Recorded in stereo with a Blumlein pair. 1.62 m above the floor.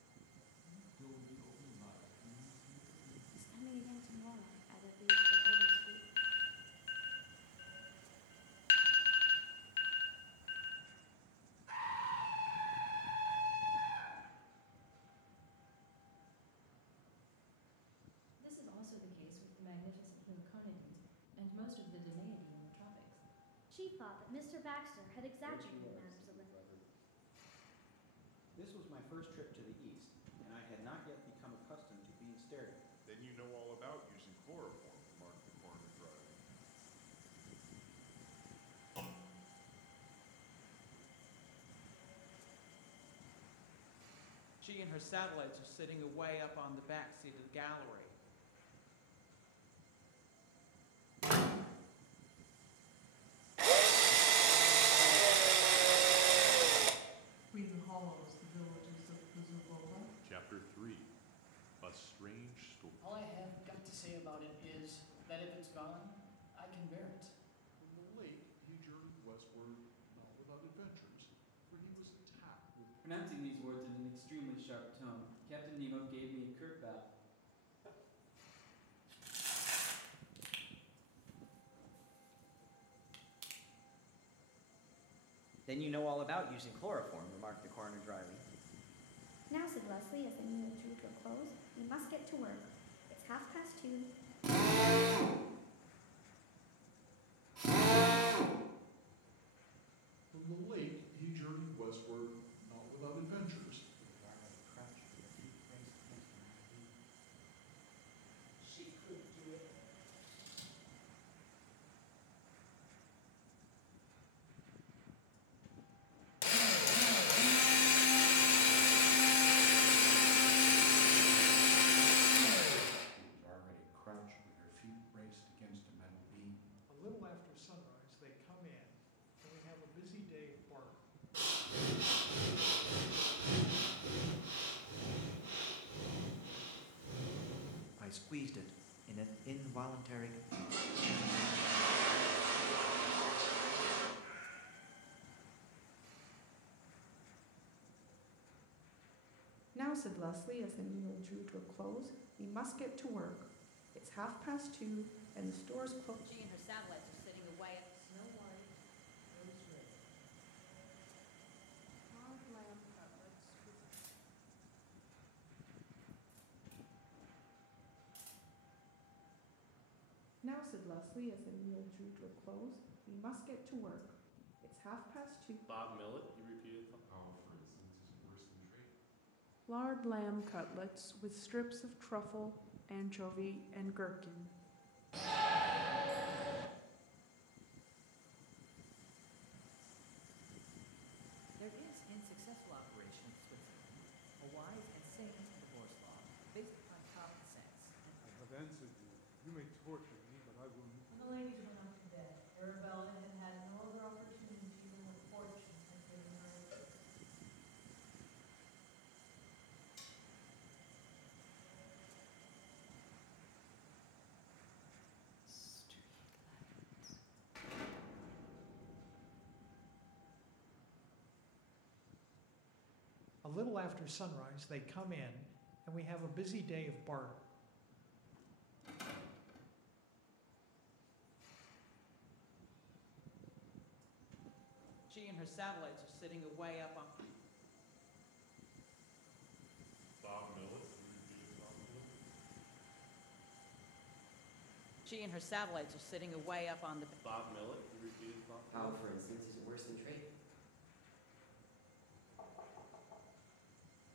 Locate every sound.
0.6 s a man speaking: 25° left, 2.5 m
3.3 s a woman speaking: 35° left, 1.1 m
5.1 s an alarm: 60° left, 0.7 m
11.7 s a scream: 45° right, 2.5 m
18.4 s a woman speaking: 55° right, 1.7 m
23.7 s a woman speaking: 20° right, 0.8 m
25.4 s a man speaking: 55° left, 1.1 m
28.6 s a man speaking: 15° left, 1.2 m
33.1 s a man speaking: 25° right, 1.2 m
39.0 s a clunk: straight ahead, 1.1 m
44.6 s a woman speaking: 60° left, 0.6 m
51.2 s a door slam: 45° right, 2.5 m
53.6 s a drill: 45° right, 0.6 m
57.5 s a woman speaking: 25° left, 2.5 m
60.2 s a man speaking: 30° right, 0.6 m
63.0 s a man speaking: 25° left, 2 m
67.8 s a man speaking: 65° right, 0.9 m
73.0 s a man speaking: 30° right, 1.7 m
77.8 s crumpling: 35° right, 2 m
80.0 s a pop: 40° right, 1.1 m
85.7 s a man speaking: 5° right, 1.0 m
89.5 s a woman speaking: 50° left, 1.1 m
94.4 s a drill: 30° right, 1.8 m
100.3 s a man speaking: 55° right, 1.5 m
104.0 s a man speaking: 55° right, 1.4 m
108.6 s a woman speaking: 65° right, 3 m
110.1 s scissors: 70° right, 1.5 m
116.4 s a drill: 50° left, 1.4 m
123.2 s a man speaking: 40° right, 1.8 m
126.9 s a man speaking: 25° left, 1.7 m
131.3 s breathing: 60° right, 2.5 m
138.0 s a man speaking: 25° left, 1.1 m
140.5 s a toilet flushing: 60° right, 1.2 m
144.2 s a cat meowing: 55° right, 3 m
149.8 s a woman speaking: 10° right, 1.2 m
156.2 s a woman speaking: 50° left, 0.8 m
157.9 s a woman speaking: 50° right, 1.1 m
162.1 s a woman speaking: straight ahead, 1.7 m
163.9 s a camera shutter: 55° right, 3 m
170.4 s a woman speaking: 35° right, 0.8 m
175.7 s a man speaking: straight ahead, 1.7 m
177.1 s a man speaking: 60° right, 3 m
179.7 s a woman speaking: 5° left, 0.6 m
185.1 s a shout: 15° right, 1.1 m
191.6 s a man speaking: 55° right, 0.7 m
198.2 s a man speaking: 10° left, 0.7 m
201.1 s a woman speaking: 60° right, 3 m
206.7 s a cowbell: 50° left, 1.2 m
210.0 s dishes clattering: 15° left, 2.5 m
215.5 s whispering: 25° left, 1.1 m
217.6 s an explosion: 15° left, 1.8 m
223.4 s a man speaking: 20° right, 0.9 m
228.8 s a rattle: 5° left, 2 m
235.1 s a woman speaking: 15° left, 1.3 m
237.2 s a drawer: 60° right, 2.5 m
240.2 s a man speaking: 40° right, 2 m
245.1 s a woman speaking: 10° left, 0.5 m
247.2 s a man speaking: 20° right, 1.6 m
248.7 s a man speaking: 60° right, 1.8 m
252.4 s knocking: 50° left, 1.3 m